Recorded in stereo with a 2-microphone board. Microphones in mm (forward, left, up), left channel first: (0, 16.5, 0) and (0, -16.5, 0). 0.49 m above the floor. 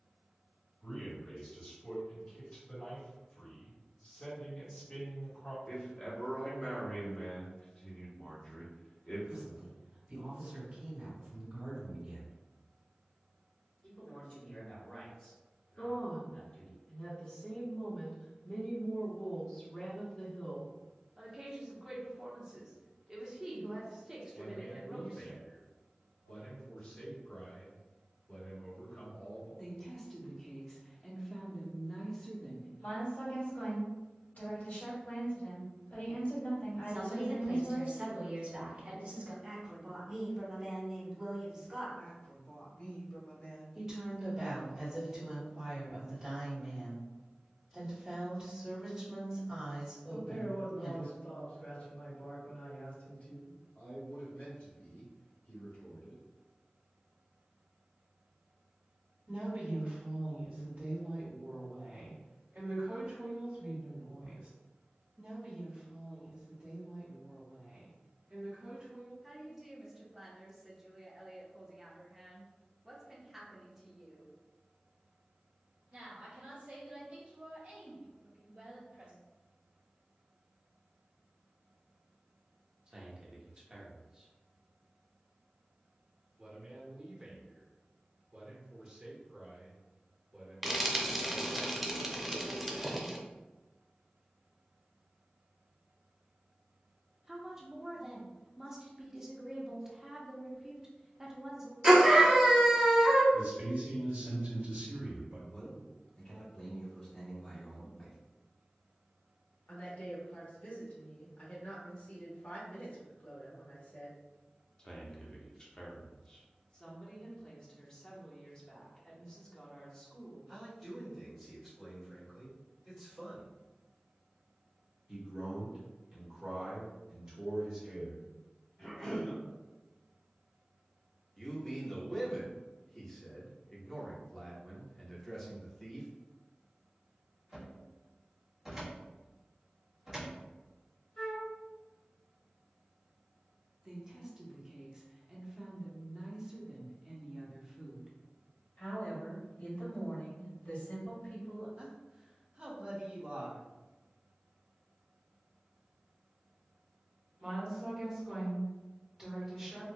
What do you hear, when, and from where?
0.8 s a man speaking: 30° left (ahead or behind), 1.8 m
5.7 s a man speaking: 25° left (ahead or behind), 0.9 m
9.3 s a man speaking: 50° right (ahead or behind), 1.9 m
13.8 s a man speaking: 30° left (ahead or behind), 1.2 m
15.8 s a woman speaking: 20° left (ahead or behind), 1.0 m
21.2 s a woman speaking: 20° right (ahead or behind), 0.9 m
24.3 s a man speaking: 40° left (ahead or behind), 1.1 m
29.6 s a woman speaking: 10° left (ahead or behind), 0.7 m
32.8 s a woman speaking: 55° left (ahead or behind), 1.8 m
36.9 s a woman speaking: 55° right (ahead or behind), 1.2 m
39.4 s a woman speaking: 25° right (ahead or behind), 1.6 m
42.0 s a woman speaking: 45° left (ahead or behind), 1.4 m
43.8 s a woman speaking: 20° right (ahead or behind), 1.5 m
50.1 s a man speaking: 50° left (ahead or behind), 1.8 m
53.8 s a man speaking: 55° left (ahead or behind), 2.0 m
59.3 s a woman speaking: 55° right (ahead or behind), 1.6 m
65.2 s a woman speaking: 30° right (ahead or behind), 1.0 m
69.2 s a woman speaking: 15° right (ahead or behind), 0.9 m
75.9 s a woman speaking: 55° right (ahead or behind), 1.6 m
82.9 s a man speaking: 30° right (ahead or behind), 0.8 m
86.4 s a man speaking: 30° right (ahead or behind), 1.1 m
90.6 s frying: 5° right (ahead or behind), 0.5 m
97.3 s a woman speaking: 20° right (ahead or behind), 0.7 m
101.8 s a scream: 20° right (ahead or behind), 0.8 m
103.3 s a man speaking: 65° right (ahead or behind), 1.7 m
105.5 s a man speaking: 20° left (ahead or behind), 1.3 m
109.7 s a woman speaking: 45° left (ahead or behind), 1.1 m
114.8 s a man speaking: 20° left (ahead or behind), 0.7 m
116.7 s a woman speaking: 20° left (ahead or behind), 0.9 m
120.5 s a man speaking: 5° right (ahead or behind), 1.5 m
125.1 s a man speaking: 30° right (ahead or behind), 1.4 m
128.8 s a cough: 15° left (ahead or behind), 1.5 m
131.4 s a man speaking: 10° left (ahead or behind), 0.8 m
137.5 s a cupboard door: 15° right (ahead or behind), 1.2 m
141.2 s a flute: 25° left (ahead or behind), 1.3 m
143.8 s a woman speaking: 25° right (ahead or behind), 0.8 m
148.8 s a woman speaking: 50° left (ahead or behind), 2.0 m
151.8 s a man speaking: 35° right (ahead or behind), 1.8 m
157.4 s a woman speaking: 15° right (ahead or behind), 1.1 m